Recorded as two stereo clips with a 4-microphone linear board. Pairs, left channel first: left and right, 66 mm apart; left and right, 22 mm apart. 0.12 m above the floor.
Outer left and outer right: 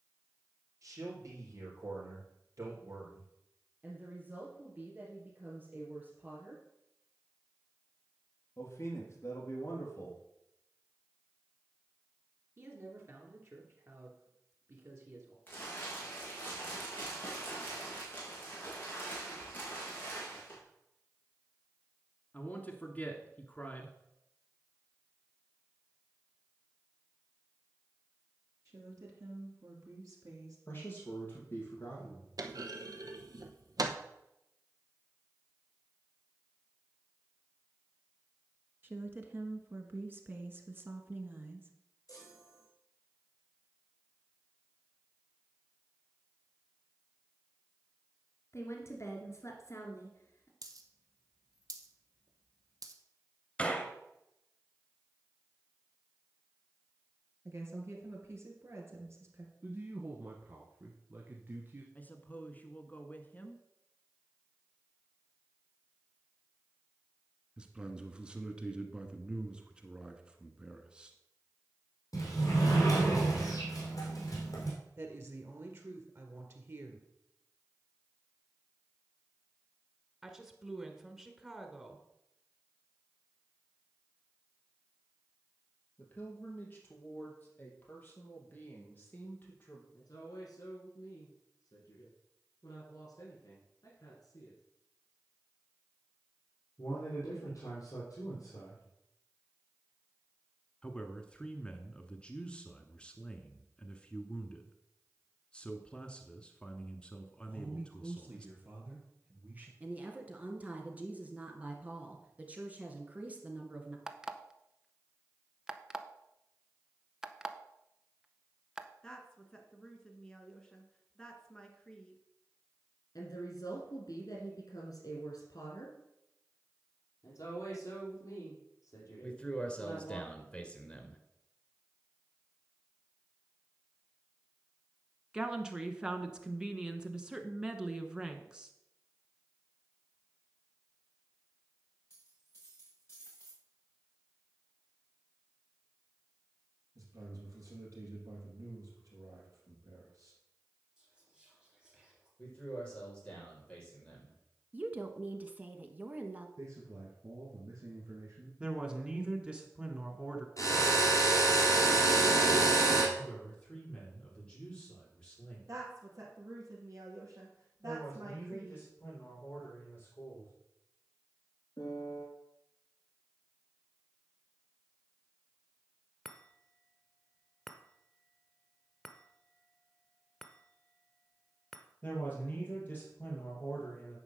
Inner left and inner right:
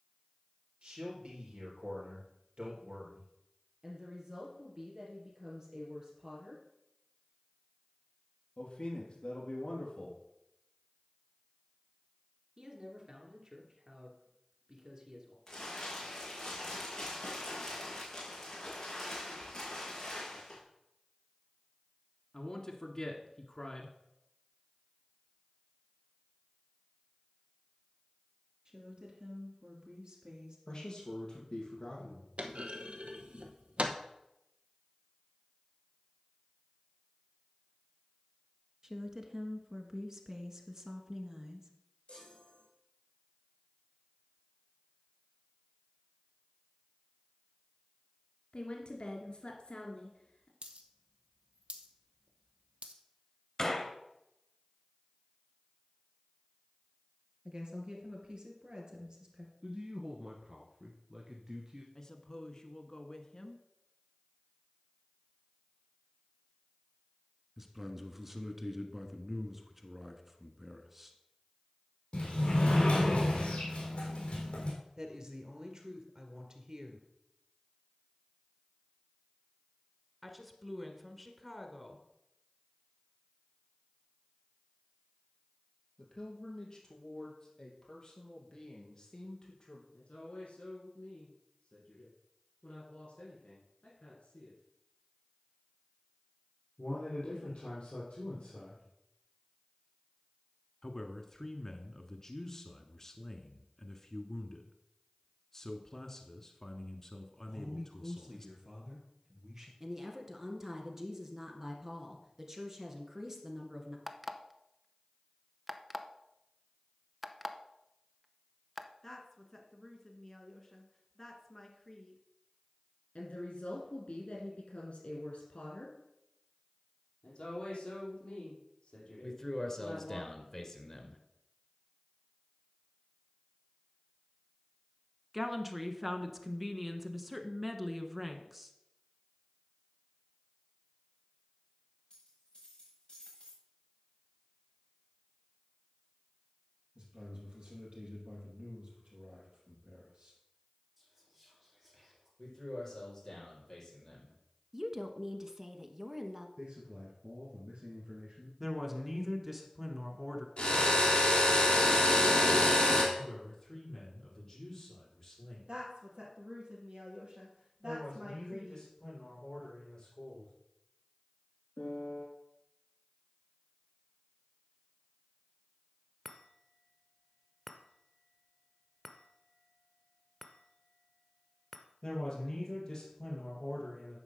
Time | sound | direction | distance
0.8 | a man speaking | 55° right (ahead or behind) | 4.5 m
3.8 | a woman speaking | 30° right (ahead or behind) | 3 m
8.6 | a man speaking | 40° left (ahead or behind) | 3.5 m
12.6 | a man speaking | 45° right (ahead or behind) | 2.5 m
15.5 | crumpling | 30° left (ahead or behind) | 5 m
22.3 | a man speaking | 20° left (ahead or behind) | 1.3 m
28.6 | a woman speaking | 55° right (ahead or behind) | 3 m
30.7 | a man speaking | 30° left (ahead or behind) | 5 m
32.4 | a clunk | 75° right (ahead or behind) | 1.2 m
38.8 | a woman speaking | 30° right (ahead or behind) | 1.4 m
42.1 | a chime | 60° left (ahead or behind) | 5 m
48.5 | a woman speaking | 45° left (ahead or behind) | 1.8 m
50.6 | a dropped coin | 70° right (ahead or behind) | 1.3 m
53.6 | a gunshot | 15° left (ahead or behind) | 1.3 m
57.5 | a woman speaking | 45° right (ahead or behind) | 2.5 m
59.6 | a man speaking | 30° right (ahead or behind) | 1.5 m
62.0 | a woman speaking | 25° left (ahead or behind) | 1.1 m
67.6 | a man speaking | 15° right (ahead or behind) | 1.2 m
72.1 | a sliding door | 55° left (ahead or behind) | 4.5 m
75.0 | a woman speaking | 45° right (ahead or behind) | 2 m
80.2 | a woman speaking | 10° right (ahead or behind) | 1.4 m
86.0 | a woman speaking | 25° left (ahead or behind) | 3.5 m
89.9 | a woman speaking | 65° left (ahead or behind) | 6 m
96.8 | a man speaking | 55° left (ahead or behind) | 4 m
100.8 | a man speaking | 15° left (ahead or behind) | 1.1 m
107.5 | a man speaking | 25° right (ahead or behind) | 3.5 m
109.8 | a woman speaking | 25° right (ahead or behind) | 2 m
114.1 | an alarm clock | 10° right (ahead or behind) | 0.7 m
119.0 | a woman speaking | 10° left (ahead or behind) | 2.0 m
123.2 | a woman speaking | 65° left (ahead or behind) | 4.5 m
127.2 | a woman speaking | 50° left (ahead or behind) | 4.5 m
129.2 | a man speaking | 15° left (ahead or behind) | 1.3 m
135.3 | a woman speaking | 10° right (ahead or behind) | 1.1 m
142.1 | a dropped coin | 40° left (ahead or behind) | 6 m
146.9 | a man speaking | 55° right (ahead or behind) | 4.5 m
151.0 | whispering | 15° right (ahead or behind) | 4 m
152.4 | a man speaking | 20° left (ahead or behind) | 5 m
154.7 | a woman speaking | 25° right (ahead or behind) | 1.1 m
156.6 | a man speaking | 55° right (ahead or behind) | 2.5 m
158.6 | a man speaking | 15° right (ahead or behind) | 1.7 m
160.6 | a drill | 50° left (ahead or behind) | 3.5 m
163.1 | a man speaking | 15° left (ahead or behind) | 5 m
165.7 | a woman speaking | 60° right (ahead or behind) | 4 m
167.8 | a man speaking | 30° left (ahead or behind) | 6 m
171.8 | a piano | 65° left (ahead or behind) | 3 m
176.2 | a chime | 5° left (ahead or behind) | 0.9 m
182.0 | a man speaking | 25° left (ahead or behind) | 4 m